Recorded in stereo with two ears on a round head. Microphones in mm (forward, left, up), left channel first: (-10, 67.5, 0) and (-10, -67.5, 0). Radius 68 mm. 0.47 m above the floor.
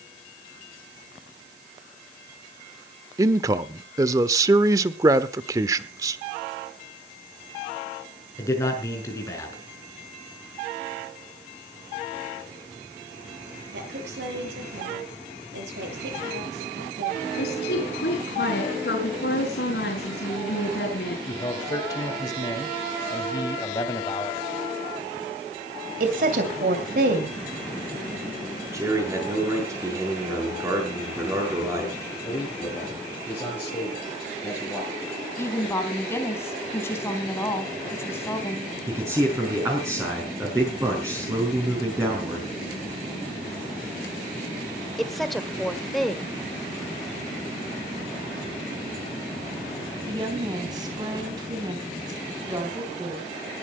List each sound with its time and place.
3.2 s a man speaking: 20° right (ahead or behind), 0.9 m
8.4 s a man speaking: 20° left (ahead or behind), 5.5 m
13.7 s a woman speaking: 85° right, 8.5 m
17.4 s a woman speaking: 80° left, 4 m
21.3 s a man speaking: 25° left (ahead or behind), 2.5 m
26.0 s a woman speaking: 60° right (ahead or behind), 2.5 m
28.7 s a man speaking: 20° right (ahead or behind), 7 m
32.2 s a man speaking: 15° left (ahead or behind), 8.5 m
35.4 s a woman speaking: 20° left (ahead or behind), 3 m
38.9 s a man speaking: 20° right (ahead or behind), 5 m
45.0 s a woman speaking: centre (ahead or behind), 1.3 m
50.1 s a woman speaking: 25° right (ahead or behind), 4 m